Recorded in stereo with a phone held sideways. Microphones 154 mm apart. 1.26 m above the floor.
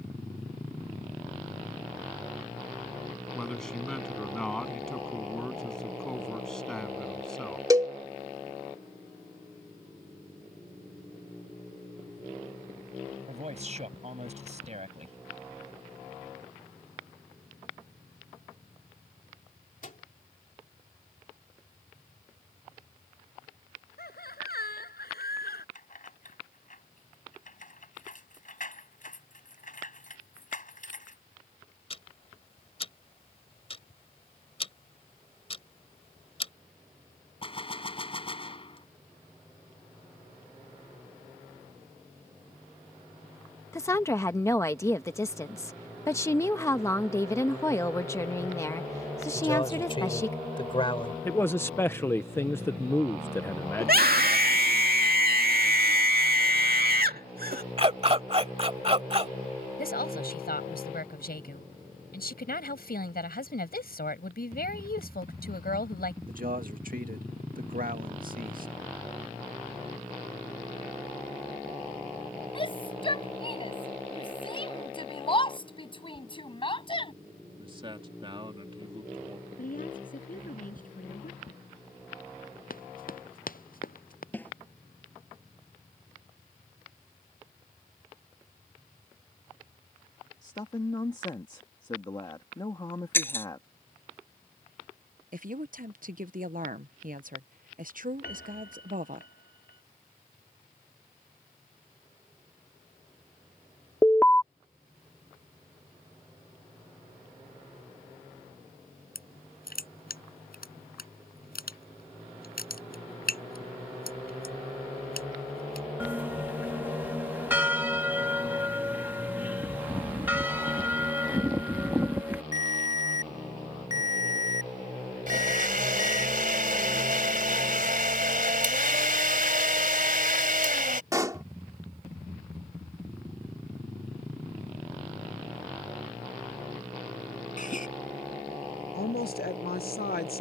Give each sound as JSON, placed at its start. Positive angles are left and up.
{"t": 3.3, "sound": "a man speaking", "side_deg": 5}
{"t": 7.7, "sound": "a cowbell", "side_deg": -20}
{"t": 13.3, "sound": "a man speaking", "side_deg": -45}
{"t": 19.8, "sound": "a microwave", "side_deg": 60}
{"t": 24.0, "sound": "laughter", "side_deg": 90}
{"t": 25.8, "sound": "keys jangling", "side_deg": 60}
{"t": 31.9, "sound": "ticking", "side_deg": 40}
{"t": 37.4, "sound": "a gunshot", "side_deg": 35}
{"t": 43.7, "sound": "a woman speaking", "side_deg": 20}
{"t": 49.4, "sound": "a man speaking", "side_deg": 35}
{"t": 51.2, "sound": "a man speaking", "side_deg": 15}
{"t": 53.8, "sound": "a scream", "side_deg": -90}
{"t": 57.8, "sound": "a dog barking", "side_deg": -40}
{"t": 59.8, "sound": "a woman speaking", "side_deg": 90}
{"t": 66.3, "sound": "a man speaking", "side_deg": -70}
{"t": 72.5, "sound": "a shout", "side_deg": 35}
{"t": 77.6, "sound": "a man speaking", "side_deg": -35}
{"t": 79.6, "sound": "a woman speaking", "side_deg": 65}
{"t": 82.7, "sound": "running footsteps", "side_deg": 65}
{"t": 84.3, "sound": "a snare drum", "side_deg": 10}
{"t": 90.4, "sound": "a man speaking", "side_deg": 30}
{"t": 93.1, "sound": "breaking glass", "side_deg": 15}
{"t": 95.3, "sound": "a woman speaking", "side_deg": -65}
{"t": 98.2, "sound": "a piano", "side_deg": 80}
{"t": 104.0, "sound": "an alarm", "side_deg": 10}
{"t": 109.2, "sound": "crushing", "side_deg": 80}
{"t": 116.0, "sound": "a bell", "side_deg": -15}
{"t": 122.5, "sound": "a ringtone", "side_deg": -25}
{"t": 125.3, "sound": "a blender", "side_deg": -65}
{"t": 131.1, "sound": "a pop", "side_deg": -20}
{"t": 137.6, "sound": "a gasp", "side_deg": 60}
{"t": 138.9, "sound": "a woman speaking", "side_deg": 85}